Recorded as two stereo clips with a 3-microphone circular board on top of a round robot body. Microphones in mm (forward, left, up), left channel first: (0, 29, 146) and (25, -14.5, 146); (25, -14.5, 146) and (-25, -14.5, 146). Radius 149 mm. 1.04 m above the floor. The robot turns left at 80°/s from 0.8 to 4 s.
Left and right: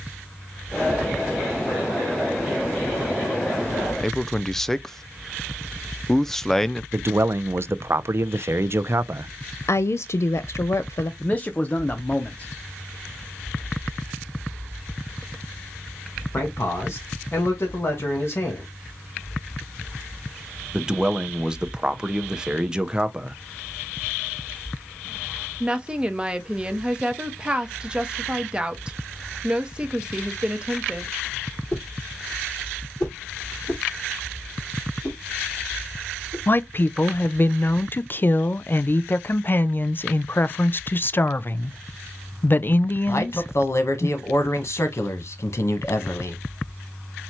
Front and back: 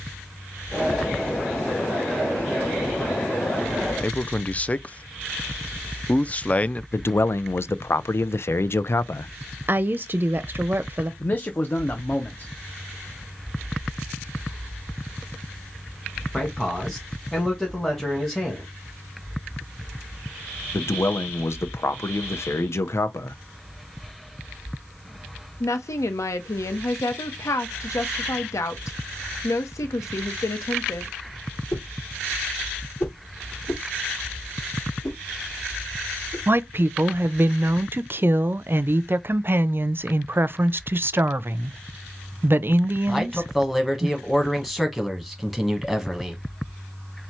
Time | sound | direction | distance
4.0 | a man speaking | 40° left | 0.5 m
6.9 | a man speaking | 30° right | 0.5 m
9.7 | a woman speaking | 135° left | 0.6 m
11.2 | a man speaking | 55° left | 0.7 m
16.3 | a man speaking | 85° left | 1.8 m
20.7 | a man speaking | 10° left | 0.8 m
25.6 | a woman speaking | 10° left | 0.9 m
31.7 | a whoosh | 45° left | 2 m
36.5 | a woman speaking | 155° left | 0.6 m
43.1 | a man speaking | 90° left | 1.3 m